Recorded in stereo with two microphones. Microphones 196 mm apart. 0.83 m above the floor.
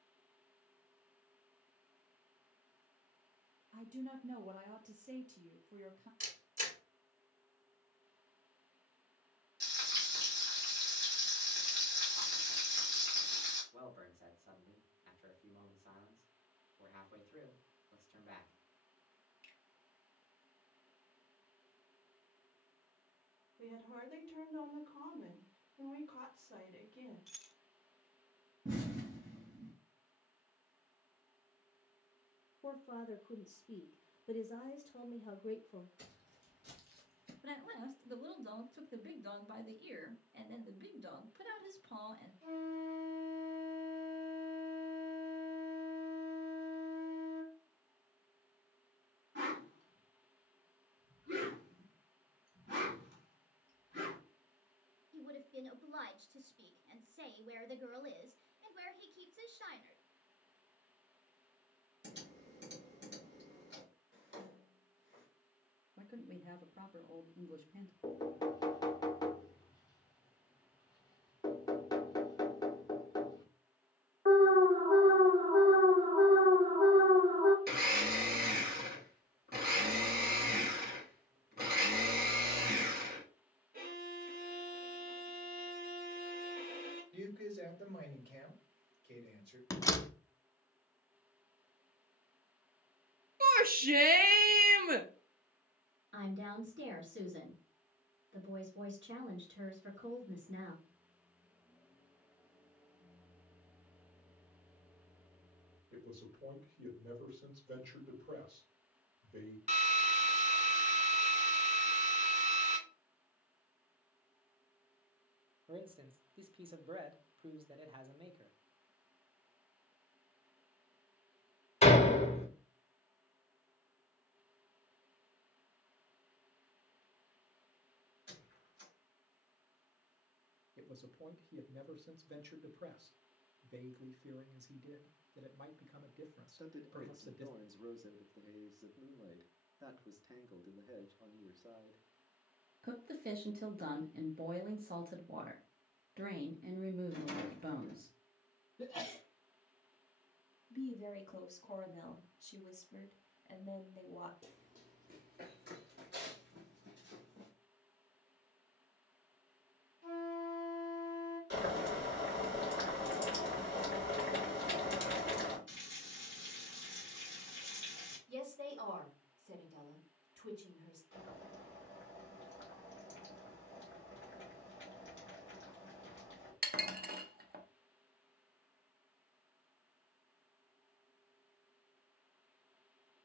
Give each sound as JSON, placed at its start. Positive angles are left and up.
{"t": 3.7, "sound": "a woman speaking", "side_deg": -40, "distance_m": 0.7}
{"t": 6.2, "sound": "a camera shutter", "side_deg": -45, "distance_m": 1.5}
{"t": 9.6, "sound": "frying", "side_deg": -60, "distance_m": 2.0}
{"t": 13.7, "sound": "a man speaking", "side_deg": -55, "distance_m": 3.0}
{"t": 19.4, "sound": "a finger snap", "side_deg": -60, "distance_m": 1.7}
{"t": 23.6, "sound": "a woman speaking", "side_deg": -60, "distance_m": 1.9}
{"t": 27.3, "sound": "keys jangling", "side_deg": 0, "distance_m": 0.5}
{"t": 28.6, "sound": "an explosion", "side_deg": -90, "distance_m": 3.5}
{"t": 32.6, "sound": "a woman speaking", "side_deg": 35, "distance_m": 0.5}
{"t": 36.0, "sound": "footsteps", "side_deg": -65, "distance_m": 1.9}
{"t": 37.4, "sound": "a woman speaking", "side_deg": -65, "distance_m": 1.0}
{"t": 42.4, "sound": "a flute", "side_deg": -55, "distance_m": 1.5}
{"t": 49.4, "sound": "a whoosh", "side_deg": -70, "distance_m": 1.8}
{"t": 55.1, "sound": "a woman speaking", "side_deg": -70, "distance_m": 0.8}
{"t": 62.0, "sound": "typing on a keyboard", "side_deg": -65, "distance_m": 3.5}
{"t": 64.1, "sound": "a drawer", "side_deg": -80, "distance_m": 2.0}
{"t": 66.0, "sound": "a man speaking", "side_deg": -45, "distance_m": 1.0}
{"t": 68.0, "sound": "knocking", "side_deg": 20, "distance_m": 0.8}
{"t": 74.2, "sound": "an alarm", "side_deg": -50, "distance_m": 1.4}
{"t": 77.7, "sound": "a blender", "side_deg": -55, "distance_m": 1.7}
{"t": 83.7, "sound": "a violin", "side_deg": -50, "distance_m": 1.3}
{"t": 87.1, "sound": "a man speaking", "side_deg": -60, "distance_m": 3.0}
{"t": 89.7, "sound": "a door slam", "side_deg": 15, "distance_m": 0.7}
{"t": 93.4, "sound": "a shout", "side_deg": -50, "distance_m": 0.5}
{"t": 96.1, "sound": "a woman speaking", "side_deg": -75, "distance_m": 2.0}
{"t": 100.8, "sound": "a microwave", "side_deg": -5, "distance_m": 1.0}
{"t": 105.9, "sound": "a man speaking", "side_deg": -65, "distance_m": 3.5}
{"t": 109.7, "sound": "a drill", "side_deg": -35, "distance_m": 1.4}
{"t": 115.7, "sound": "a man speaking", "side_deg": -30, "distance_m": 0.7}
{"t": 121.8, "sound": "a door slam", "side_deg": 35, "distance_m": 0.9}
{"t": 128.3, "sound": "a squeak", "side_deg": -85, "distance_m": 2.0}
{"t": 130.8, "sound": "a man speaking", "side_deg": -60, "distance_m": 0.9}
{"t": 136.5, "sound": "a man speaking", "side_deg": -20, "distance_m": 0.8}
{"t": 142.8, "sound": "a woman speaking", "side_deg": -50, "distance_m": 0.6}
{"t": 147.1, "sound": "a rattle", "side_deg": -85, "distance_m": 1.8}
{"t": 148.8, "sound": "a sneeze", "side_deg": 20, "distance_m": 1.0}
{"t": 150.7, "sound": "a woman speaking", "side_deg": 35, "distance_m": 1.0}
{"t": 154.4, "sound": "running footsteps", "side_deg": -35, "distance_m": 1.4}
{"t": 160.0, "sound": "a flute", "side_deg": -45, "distance_m": 1.2}
{"t": 161.5, "sound": "boiling", "side_deg": -65, "distance_m": 2.0}
{"t": 165.7, "sound": "a running tap", "side_deg": -85, "distance_m": 2.5}
{"t": 168.3, "sound": "a woman speaking", "side_deg": -65, "distance_m": 2.0}
{"t": 171.1, "sound": "boiling", "side_deg": -75, "distance_m": 3.0}
{"t": 176.6, "sound": "dishes clattering", "side_deg": -55, "distance_m": 0.6}